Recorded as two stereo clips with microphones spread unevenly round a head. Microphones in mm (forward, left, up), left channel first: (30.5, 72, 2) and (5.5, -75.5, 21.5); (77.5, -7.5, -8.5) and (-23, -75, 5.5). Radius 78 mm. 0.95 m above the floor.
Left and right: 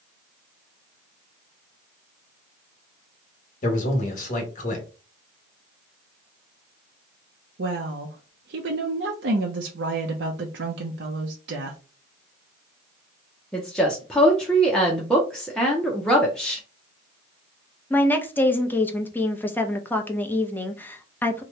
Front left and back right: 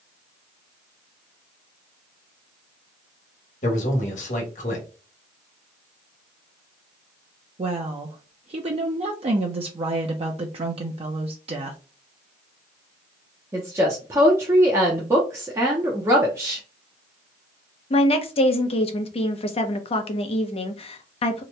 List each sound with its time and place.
3.6 s a man speaking: 50° left, 1.3 m
7.6 s a woman speaking: 105° right, 0.6 m
13.5 s a woman speaking: 150° left, 0.7 m
17.9 s a woman speaking: 5° left, 0.7 m